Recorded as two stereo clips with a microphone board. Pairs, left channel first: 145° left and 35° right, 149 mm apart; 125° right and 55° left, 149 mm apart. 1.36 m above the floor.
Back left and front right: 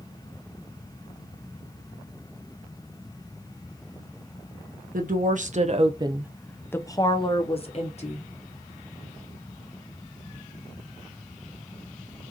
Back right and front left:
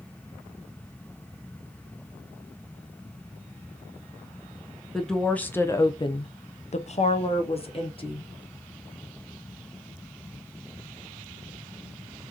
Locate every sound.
4.9 s a woman speaking: 35° right, 1.0 m; by 8.3 s 175° right, 1.4 m